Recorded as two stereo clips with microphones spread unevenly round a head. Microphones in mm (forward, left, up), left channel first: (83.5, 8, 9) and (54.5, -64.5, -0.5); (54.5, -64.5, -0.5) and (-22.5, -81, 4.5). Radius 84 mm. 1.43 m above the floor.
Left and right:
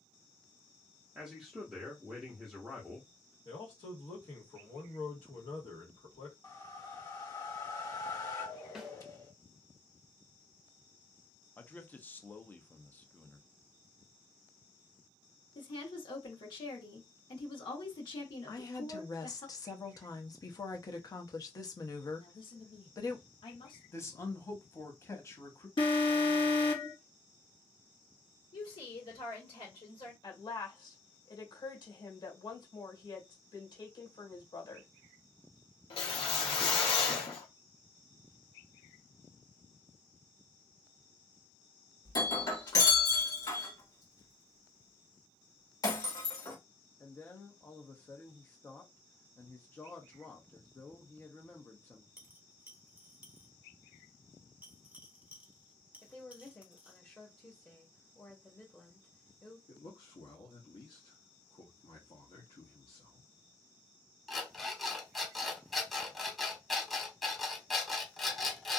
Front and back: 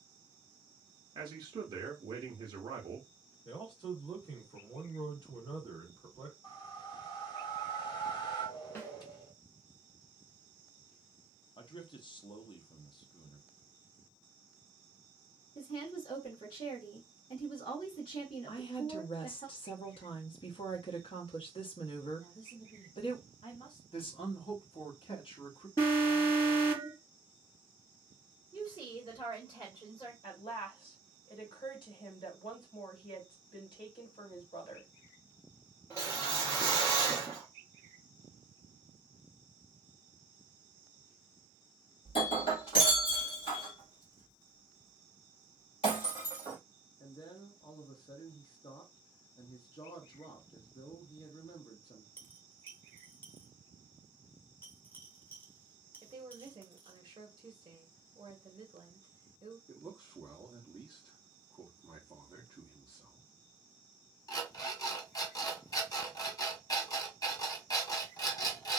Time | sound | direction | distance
1.1 | a man speaking | 170° left | 0.6 m
3.5 | a man speaking | 75° left | 1.5 m
6.4 | a whoosh | 15° left | 1.1 m
8.8 | a snare drum | 20° right | 1.0 m
11.6 | a man speaking | 5° left | 0.7 m
15.6 | a woman speaking | 50° left | 1.2 m
18.5 | a woman speaking | 25° left | 0.8 m
22.2 | a woman speaking | 60° left | 0.9 m
23.9 | a man speaking | 15° left | 1.3 m
25.8 | an alarm | 70° left | 1.8 m
28.5 | a woman speaking | 85° left | 1.6 m
30.2 | a woman speaking | 40° left | 1.7 m
35.9 | a whoosh | 85° left | 0.9 m
42.0 | breaking glass | 35° left | 1.5 m
47.0 | a man speaking | 10° left | 0.7 m
52.2 | a dropped coin | 45° right | 0.8 m
56.0 | a woman speaking | 145° left | 0.9 m
59.7 | a man speaking | 105° left | 0.7 m
64.3 | an alarm clock | 15° right | 1.4 m